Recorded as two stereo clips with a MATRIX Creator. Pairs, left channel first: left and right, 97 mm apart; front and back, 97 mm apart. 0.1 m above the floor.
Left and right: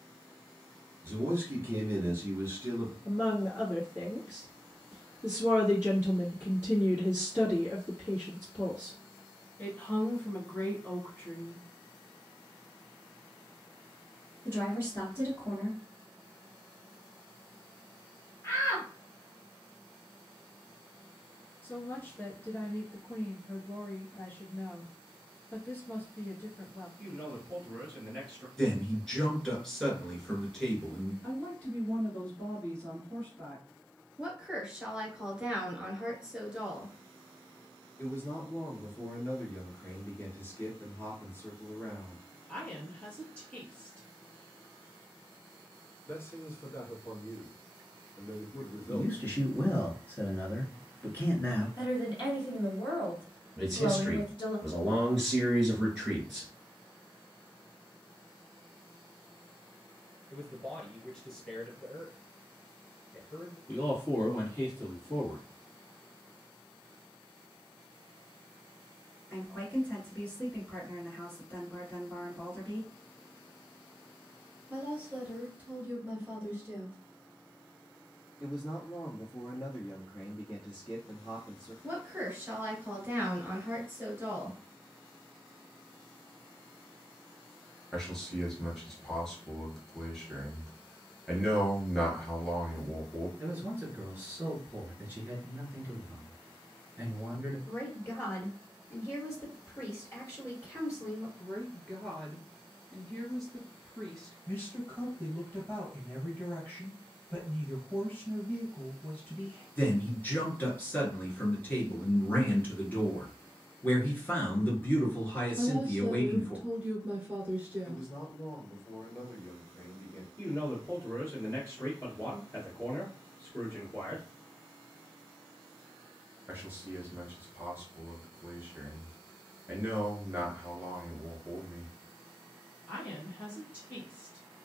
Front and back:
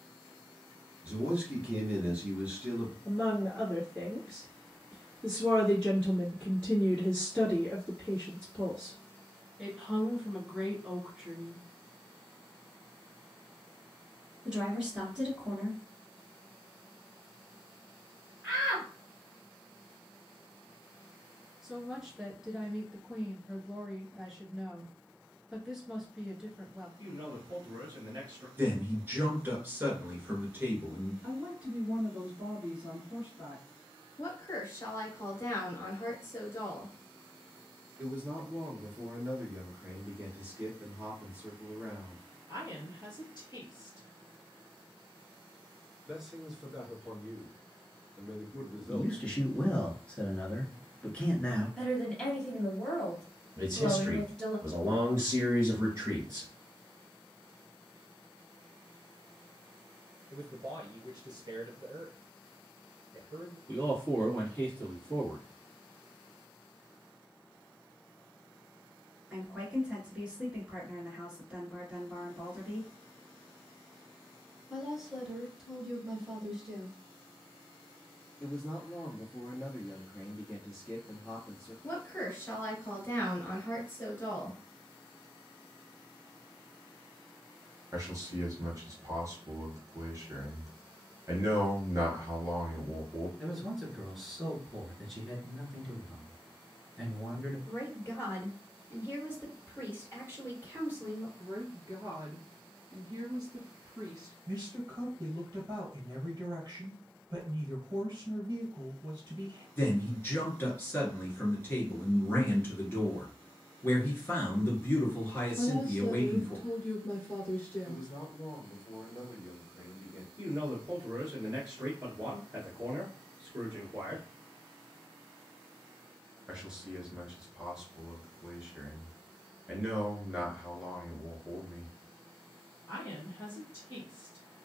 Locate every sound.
1.0 s a man speaking: 120° right, 1.2 m
3.0 s a woman speaking: 70° left, 1.6 m
9.6 s a woman speaking: 110° left, 1.2 m
14.4 s a woman speaking: 110° left, 1.5 m
18.4 s a shout: 105° left, 1.4 m
21.6 s a woman speaking: 105° left, 1.1 m
27.0 s a man speaking: straight behind, 1.4 m
28.6 s a man speaking: 165° left, 1.1 m
31.2 s a woman speaking: 130° left, 1.4 m
34.2 s a woman speaking: 20° right, 1.2 m
38.0 s a man speaking: 130° left, 1.3 m
42.5 s a woman speaking: 20° left, 1.9 m
46.1 s a man speaking: 100° left, 1.1 m
48.9 s a man speaking: 55° left, 1.1 m
51.8 s a woman speaking: 80° left, 2.0 m
53.6 s a man speaking: 175° right, 1.2 m
60.3 s a man speaking: 170° left, 1.5 m
63.7 s a man speaking: 55° left, 1.8 m
69.3 s a woman speaking: 120° left, 1.5 m
74.7 s a woman speaking: 105° right, 1.2 m
78.4 s a man speaking: 75° left, 1.6 m
81.8 s a woman speaking: 45° right, 1.3 m
87.9 s a man speaking: 175° left, 1.4 m
93.4 s a man speaking: 90° right, 1.5 m
97.7 s a woman speaking: 55° left, 2 m
101.4 s a woman speaking: straight behind, 1.8 m
104.5 s a man speaking: 155° left, 1.6 m
109.8 s a man speaking: 40° left, 1.2 m
115.6 s a woman speaking: 40° right, 1.2 m
117.8 s a man speaking: 35° left, 1.7 m
120.4 s a man speaking: 130° left, 1.3 m
126.5 s a man speaking: 110° right, 1.1 m
132.9 s a woman speaking: 40° left, 1.4 m